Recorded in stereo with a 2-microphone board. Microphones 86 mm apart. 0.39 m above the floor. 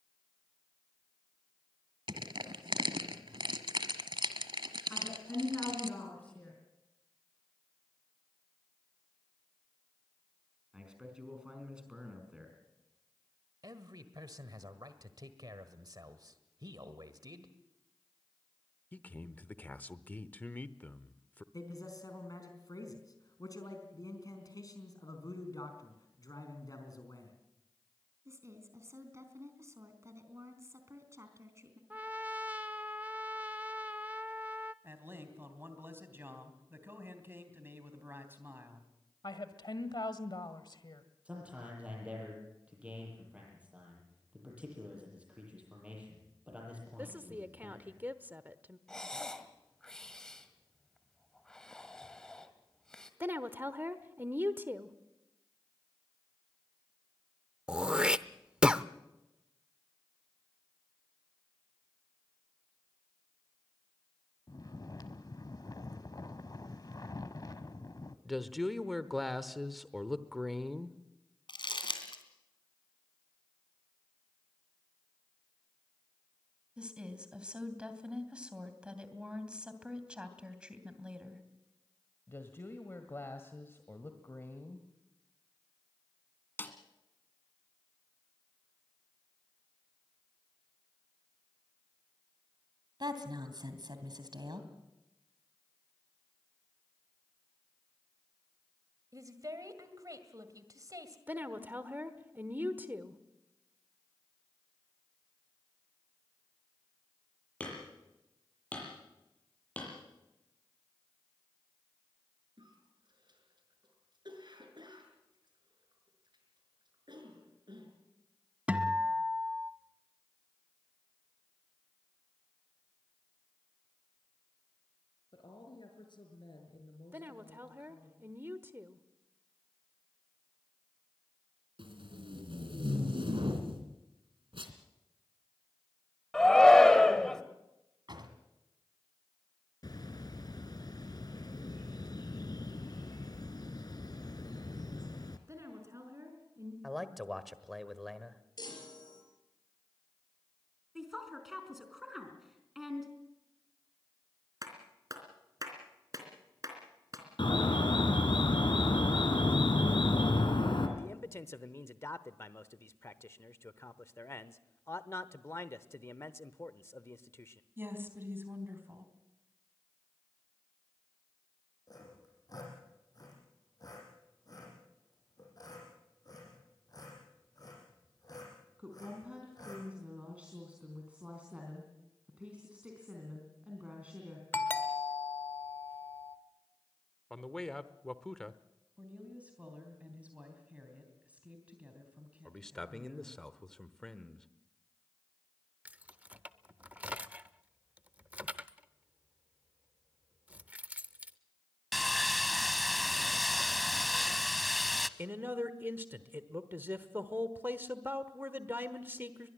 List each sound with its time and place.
2.1 s crushing: 65° right (ahead or behind), 1.3 m
4.9 s a woman speaking: 20° left (ahead or behind), 5 m
10.7 s a man speaking: 10° right (ahead or behind), 5 m
13.6 s a man speaking: 50° right (ahead or behind), 1.4 m
18.9 s a man speaking: 20° left (ahead or behind), 0.8 m
21.5 s a man speaking: 45° left (ahead or behind), 4.5 m
28.2 s a woman speaking: 35° right (ahead or behind), 3.5 m
31.9 s a trumpet: 20° right (ahead or behind), 0.6 m
34.8 s a man speaking: 25° right (ahead or behind), 3 m
39.2 s a woman speaking: 60° left (ahead or behind), 1.8 m
41.2 s a man speaking: 15° right (ahead or behind), 9.5 m
47.0 s a woman speaking: 20° right (ahead or behind), 0.9 m
48.9 s breathing: 10° left (ahead or behind), 2.0 m
53.2 s a woman speaking: 25° right (ahead or behind), 1.1 m
57.7 s throat clearing: 10° right (ahead or behind), 0.6 m
64.5 s snoring: 50° left (ahead or behind), 1.0 m
68.2 s a woman speaking: centre (ahead or behind), 1.0 m
71.5 s crumpling: 65° left (ahead or behind), 3 m
76.8 s a woman speaking: 15° right (ahead or behind), 2.5 m
82.3 s a woman speaking: 30° left (ahead or behind), 1.5 m
86.6 s a snare drum: 25° left (ahead or behind), 1.5 m
93.0 s a woman speaking: 55° right (ahead or behind), 3 m
99.1 s a woman speaking: 45° right (ahead or behind), 2 m
101.3 s a woman speaking: 25° right (ahead or behind), 1.4 m
107.6 s hammering: 20° left (ahead or behind), 8 m
112.6 s a cough: 60° right (ahead or behind), 6.5 m
118.7 s a guitar: 15° right (ahead or behind), 1.3 m
125.3 s a woman speaking: 65° left (ahead or behind), 5 m
127.1 s a woman speaking: 25° right (ahead or behind), 1.2 m
131.8 s tape being pulled: 80° right, 2.5 m
136.3 s a shout: 5° left (ahead or behind), 1.8 m
138.1 s a drawer: 60° right (ahead or behind), 2 m
139.8 s a bird: 55° left (ahead or behind), 1.5 m
145.5 s a woman speaking: 30° right (ahead or behind), 5 m
146.8 s a man speaking: centre (ahead or behind), 1.3 m
148.6 s a chime: 50° left (ahead or behind), 5 m
150.9 s a woman speaking: 5° right (ahead or behind), 4 m
154.6 s a clap: 40° right (ahead or behind), 3.5 m
157.4 s an alarm: 70° left (ahead or behind), 3 m
161.0 s a man speaking: 30° left (ahead or behind), 0.9 m
167.8 s a woman speaking: 25° right (ahead or behind), 3.5 m
171.9 s sawing: 45° left (ahead or behind), 6.5 m
178.8 s a woman speaking: 15° right (ahead or behind), 4 m
184.5 s a doorbell: 25° left (ahead or behind), 1.5 m
187.3 s a man speaking: 5° left (ahead or behind), 0.8 m
189.0 s a woman speaking: 20° right (ahead or behind), 3.5 m
192.4 s a man speaking: 5° left (ahead or behind), 1.0 m
195.8 s keys jangling: 20° right (ahead or behind), 0.6 m
201.9 s sawing: centre (ahead or behind), 0.6 m
205.2 s a man speaking: 25° right (ahead or behind), 1.3 m